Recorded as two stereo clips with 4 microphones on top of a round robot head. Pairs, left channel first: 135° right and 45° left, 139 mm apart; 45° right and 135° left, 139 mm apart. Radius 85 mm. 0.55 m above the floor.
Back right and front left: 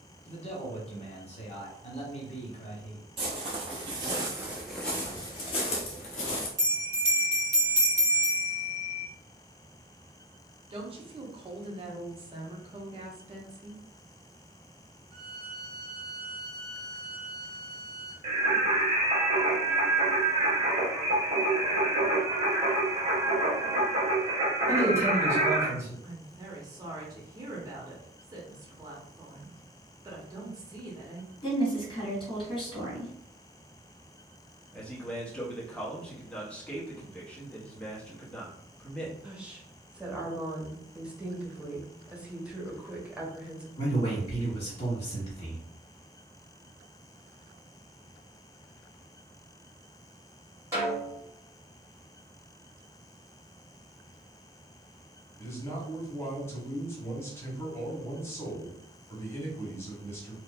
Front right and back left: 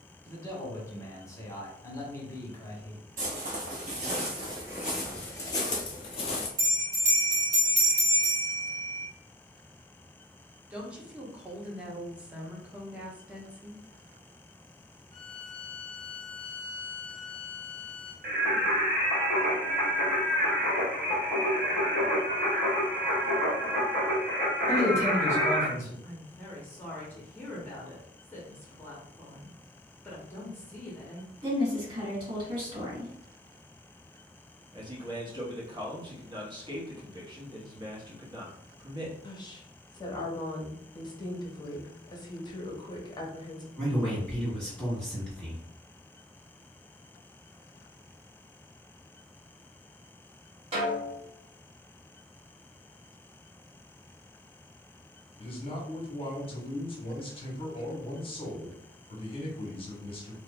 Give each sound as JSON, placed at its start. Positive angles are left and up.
{"t": 0.2, "sound": "a man speaking", "azimuth_deg": -110, "distance_m": 1.1}
{"t": 3.2, "sound": "footsteps", "azimuth_deg": 100, "distance_m": 1.0}
{"t": 6.6, "sound": "a bell", "azimuth_deg": 100, "distance_m": 1.8}
{"t": 10.7, "sound": "a woman speaking", "azimuth_deg": 55, "distance_m": 0.8}
{"t": 15.1, "sound": "a violin", "azimuth_deg": 40, "distance_m": 0.8}
{"t": 18.2, "sound": "singing", "azimuth_deg": 100, "distance_m": 1.4}
{"t": 24.7, "sound": "a man speaking", "azimuth_deg": 5, "distance_m": 0.9}
{"t": 26.0, "sound": "a woman speaking", "azimuth_deg": 15, "distance_m": 0.8}
{"t": 31.4, "sound": "a woman speaking", "azimuth_deg": -175, "distance_m": 1.6}
{"t": 34.7, "sound": "a man speaking", "azimuth_deg": 150, "distance_m": 0.9}
{"t": 39.2, "sound": "a woman speaking", "azimuth_deg": -25, "distance_m": 0.8}
{"t": 43.8, "sound": "a man speaking", "azimuth_deg": -140, "distance_m": 1.3}
{"t": 50.7, "sound": "a snare drum", "azimuth_deg": 110, "distance_m": 1.7}
{"t": 55.4, "sound": "a man speaking", "azimuth_deg": -70, "distance_m": 1.1}